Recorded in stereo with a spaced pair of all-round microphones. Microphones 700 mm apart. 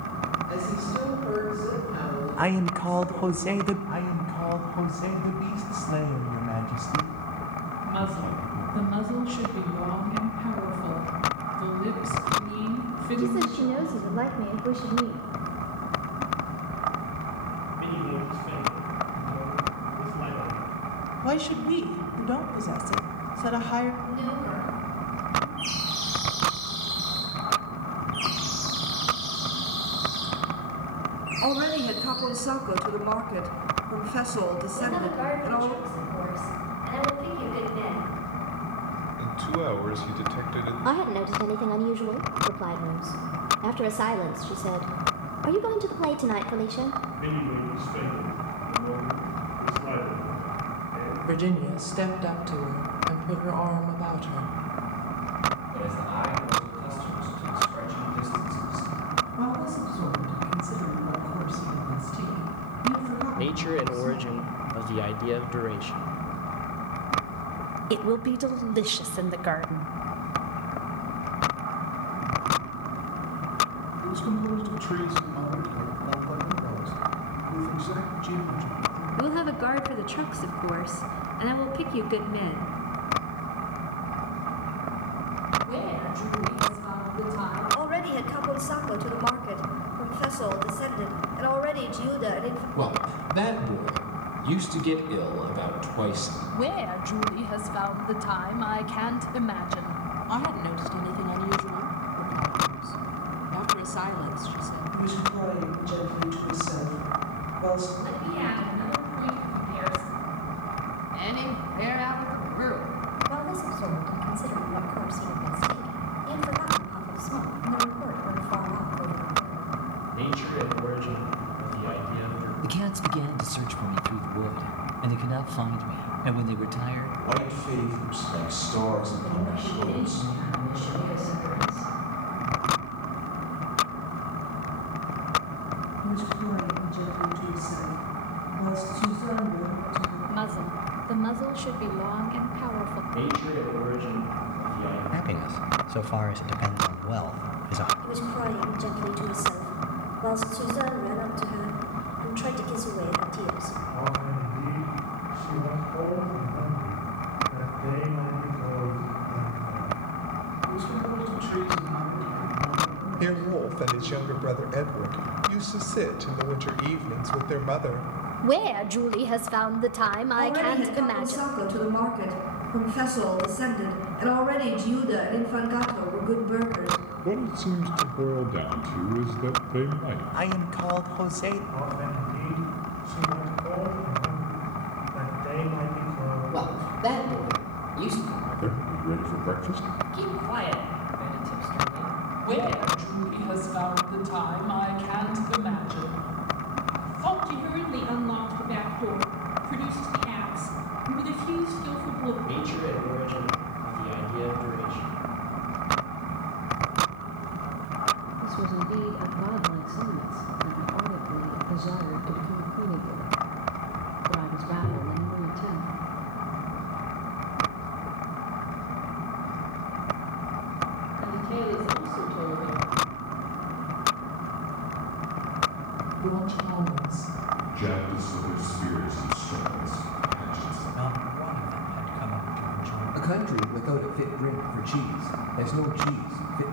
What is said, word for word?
As he still heard Zip howl, I am called Jose the I am called Jose the Beast Slayer, Your Majesty. Muzzle. The muzzle should be long and powerful. The lips clean, fitting. She says she knows you would like me if we should meet. Why should we, who don't possess it, set a higher... No. Already had Capo Sacco to the market, from Fessol descended, and all... And I will pick you good men. In two hours he detected it... I hadn't noticed anything unusual, replied Rose. After a silence, she said, Are you going to the play tonight, Felicia? Virginia stepped up to her and put her arm about her. But as the eye was accustomed to the stretching distances, while less absorbed in considering what course he had been taking, he had forgotten nature and origin of the idea of duration. It will be delicious in the garden. It was composed of trees and moderate height, all like umbrellas, with exact geometry. We'll have a guard for the trucks, of course, and I will pick you good men. Where Julie has found the time? Already had Capo Sacco to the market, from Fessol descended, and already Giuda and Inf- Well, that boy used to get ill about twice. Where Julie has found the time, I can't imagine. I hadn't noticed anything unusual, replied Rose. After a silence, she said, He was crying gently to himself, whilst... Let me add another point of comparison. Annie, they're out of the world. While this absorbed in considering what course he had been taking, he had forgotten a puff of smoke and the report heard far off over the world. Nature and origin of the idea of... The cats began to search for me through the wood, and they could not find me. And when they were tired... White favors like stars upon their shoulders. He was crying gently to himself, whilst Susanna... Muzzle. The muzzle should be long and powerful. Nature and origin of the idea. Happiness, so far as it depends on wealth, is a... He was crying gently to himself, whilst Suzanne ran up to her and tried to kiss away her tears. Oh, indeed, she was old and hungry, that day might be old and hungry. It was composed of trees and mountains. Here Wolf and his younger brother Edward used to sit in the winter evenings with their mother. Where Julie has found the time, I already can't imagine. Sacco to the market, from Fessol descended, and already Giuda and Infangato were good burgers. What it seems to boil down to is that they might. I am called Jose. Often indeed, she was old and hungry, that they might be called. Well, that boy used to be mother. Are you ready for breakfast? Keep quiet, Benedict Sterling. Where Julie has found the time, I can't imagine. Faulty hurriedly unlocked the back door, produced the axe, and with a few skillful blows. Nature and origin of the idea of duration. This was indeed a godlike science that had audibly desired to become queen again. But I was baffled in every attempt. And the tale is also told of Watch always. Jagged as other spirits and serpents, hatchets. Not one of them had come up to enjoy. A country without a fit drink for cheese has no cheese fit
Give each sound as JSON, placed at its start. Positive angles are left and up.
{"t": 0.5, "sound": "a woman speaking", "side_deg": -55, "distance_m": 2.0}
{"t": 2.4, "sound": "a man speaking", "side_deg": -5, "distance_m": 0.6}
{"t": 3.9, "sound": "a man speaking", "side_deg": 35, "distance_m": 0.7}
{"t": 7.9, "sound": "a woman speaking", "side_deg": -15, "distance_m": 3.0}
{"t": 13.2, "sound": "a woman speaking", "side_deg": -60, "distance_m": 0.8}
{"t": 17.8, "sound": "a man speaking", "side_deg": 45, "distance_m": 4.0}
{"t": 21.2, "sound": "a woman speaking", "side_deg": 40, "distance_m": 1.1}
{"t": 24.0, "sound": "a woman speaking", "side_deg": -25, "distance_m": 6.0}
{"t": 25.6, "sound": "a bird", "side_deg": -25, "distance_m": 6.0}
{"t": 31.4, "sound": "a woman speaking", "side_deg": -20, "distance_m": 0.8}
{"t": 34.7, "sound": "a woman speaking", "side_deg": -80, "distance_m": 6.5}
{"t": 39.2, "sound": "a man speaking", "side_deg": -60, "distance_m": 1.1}
{"t": 40.9, "sound": "a woman speaking", "side_deg": -70, "distance_m": 0.8}
{"t": 47.2, "sound": "a man speaking", "side_deg": -60, "distance_m": 6.0}
{"t": 51.2, "sound": "a woman speaking", "side_deg": -70, "distance_m": 1.5}
{"t": 55.7, "sound": "a man speaking", "side_deg": -80, "distance_m": 7.0}
{"t": 59.4, "sound": "a woman speaking", "side_deg": -20, "distance_m": 3.5}
{"t": 63.4, "sound": "a man speaking", "side_deg": 85, "distance_m": 0.7}
{"t": 67.9, "sound": "a woman speaking", "side_deg": -55, "distance_m": 0.6}
{"t": 74.0, "sound": "a man speaking", "side_deg": 30, "distance_m": 2.0}
{"t": 79.2, "sound": "a woman speaking", "side_deg": 20, "distance_m": 0.7}
{"t": 85.6, "sound": "a woman speaking", "side_deg": -85, "distance_m": 5.0}
{"t": 87.8, "sound": "a woman speaking", "side_deg": 60, "distance_m": 1.3}
{"t": 92.8, "sound": "a man speaking", "side_deg": -30, "distance_m": 1.4}
{"t": 96.5, "sound": "a woman speaking", "side_deg": 45, "distance_m": 0.5}
{"t": 100.3, "sound": "a woman speaking", "side_deg": 25, "distance_m": 0.7}
{"t": 104.9, "sound": "a woman speaking", "side_deg": -50, "distance_m": 7.0}
{"t": 108.0, "sound": "a woman speaking", "side_deg": -45, "distance_m": 8.0}
{"t": 111.1, "sound": "a woman speaking", "side_deg": 25, "distance_m": 1.3}
{"t": 113.3, "sound": "a woman speaking", "side_deg": 70, "distance_m": 3.0}
{"t": 120.1, "sound": "a man speaking", "side_deg": -55, "distance_m": 4.0}
{"t": 122.6, "sound": "a man speaking", "side_deg": -35, "distance_m": 0.7}
{"t": 127.2, "sound": "a man speaking", "side_deg": -75, "distance_m": 5.0}
{"t": 129.2, "sound": "a man speaking", "side_deg": -65, "distance_m": 5.0}
{"t": 136.0, "sound": "a woman speaking", "side_deg": 25, "distance_m": 1.9}
{"t": 140.3, "sound": "a woman speaking", "side_deg": -65, "distance_m": 1.0}
{"t": 143.1, "sound": "a man speaking", "side_deg": -45, "distance_m": 6.5}
{"t": 145.1, "sound": "a man speaking", "side_deg": 45, "distance_m": 0.7}
{"t": 148.0, "sound": "a woman speaking", "side_deg": 50, "distance_m": 2.0}
{"t": 153.9, "sound": "a man speaking", "side_deg": -20, "distance_m": 7.5}
{"t": 160.7, "sound": "a man speaking", "side_deg": -45, "distance_m": 7.0}
{"t": 163.2, "sound": "a woman speaking", "side_deg": -55, "distance_m": 1.1}
{"t": 168.4, "sound": "a woman speaking", "side_deg": -55, "distance_m": 0.6}
{"t": 170.4, "sound": "a woman speaking", "side_deg": -15, "distance_m": 3.0}
{"t": 177.2, "sound": "a man speaking", "side_deg": -15, "distance_m": 0.6}
{"t": 180.3, "sound": "a man speaking", "side_deg": 50, "distance_m": 0.6}
{"t": 181.7, "sound": "a man speaking", "side_deg": -85, "distance_m": 5.0}
{"t": 186.5, "sound": "a man speaking", "side_deg": -5, "distance_m": 4.0}
{"t": 188.3, "sound": "a man speaking", "side_deg": 10, "distance_m": 1.5}
{"t": 190.1, "sound": "a man speaking", "side_deg": -55, "distance_m": 3.0}
{"t": 192.4, "sound": "a woman speaking", "side_deg": 50, "distance_m": 4.0}
{"t": 197.4, "sound": "a woman speaking", "side_deg": -15, "distance_m": 3.0}
{"t": 202.4, "sound": "a man speaking", "side_deg": -10, "distance_m": 6.0}
{"t": 208.4, "sound": "a woman speaking", "side_deg": -70, "distance_m": 0.9}
{"t": 214.8, "sound": "tapping", "side_deg": 25, "distance_m": 3.0}
{"t": 221.2, "sound": "a woman speaking", "side_deg": 20, "distance_m": 3.5}
{"t": 226.1, "sound": "a woman speaking", "side_deg": -20, "distance_m": 6.5}
{"t": 227.6, "sound": "a man speaking", "side_deg": 5, "distance_m": 3.5}
{"t": 230.9, "sound": "a man speaking", "side_deg": 45, "distance_m": 2.0}
{"t": 233.2, "sound": "a man speaking", "side_deg": 45, "distance_m": 1.0}